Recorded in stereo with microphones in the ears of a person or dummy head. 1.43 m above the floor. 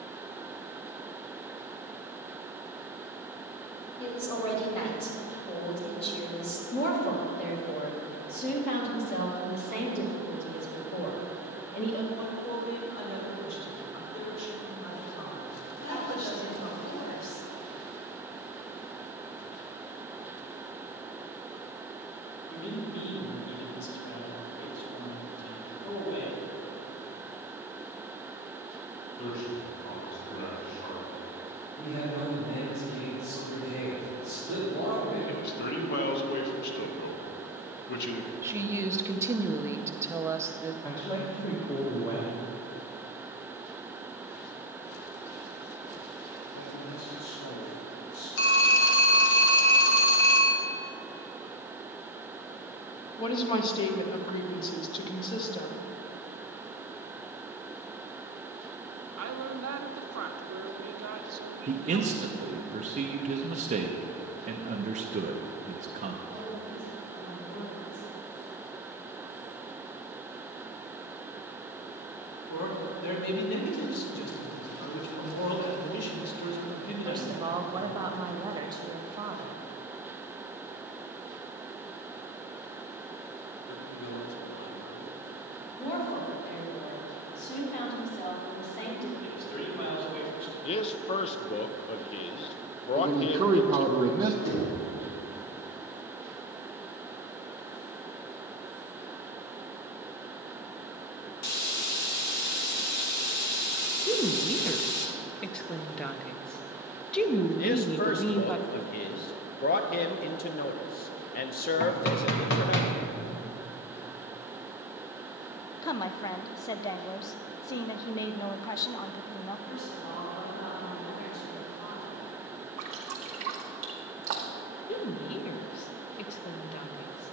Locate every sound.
4.0 s a woman speaking: 30° left (ahead or behind), 2.5 m
6.7 s a woman speaking: 50° left (ahead or behind), 1.9 m
12.1 s a woman speaking: 75° left (ahead or behind), 4 m
15.8 s a woman speaking: 80° left, 3 m
22.5 s a man speaking: 65° left (ahead or behind), 3 m
29.2 s a man speaking: 40° left (ahead or behind), 4 m
31.8 s a man speaking: 75° left (ahead or behind), 4 m
35.3 s a man speaking: 55° left (ahead or behind), 1.4 m
38.4 s a woman speaking: 15° right (ahead or behind), 0.6 m
40.8 s a woman speaking: 25° left (ahead or behind), 1.5 m
46.5 s a man speaking: 75° left (ahead or behind), 1.6 m
48.4 s a phone ringing: 65° left (ahead or behind), 1.4 m
53.2 s a woman speaking: 25° left (ahead or behind), 1.1 m
59.2 s a woman speaking: 80° right, 0.9 m
61.7 s a man speaking: 35° right (ahead or behind), 0.6 m
66.3 s a woman speaking: 50° left (ahead or behind), 3 m
72.5 s a man speaking: 55° left (ahead or behind), 2 m
77.0 s a woman speaking: 20° right (ahead or behind), 1.0 m
83.7 s a man speaking: 70° left (ahead or behind), 1.5 m
85.8 s a woman speaking: 35° left (ahead or behind), 3 m
89.2 s a man speaking: 45° left (ahead or behind), 3 m
90.6 s a man speaking: 35° left (ahead or behind), 0.6 m
93.0 s a man speaking: 20° right (ahead or behind), 0.6 m
94.4 s knocking: 80° left, 3.5 m
101.4 s frying: 55° left (ahead or behind), 1.0 m
104.1 s a woman speaking: 5° left (ahead or behind), 0.6 m
107.6 s a man speaking: 45° left (ahead or behind), 0.6 m
111.8 s knocking: 60° left (ahead or behind), 1.2 m
115.8 s a woman speaking: 20° left (ahead or behind), 0.5 m
119.7 s a woman speaking: 60° left (ahead or behind), 3 m
122.8 s dripping: 40° right (ahead or behind), 1.0 m
124.9 s a woman speaking: 35° left (ahead or behind), 0.8 m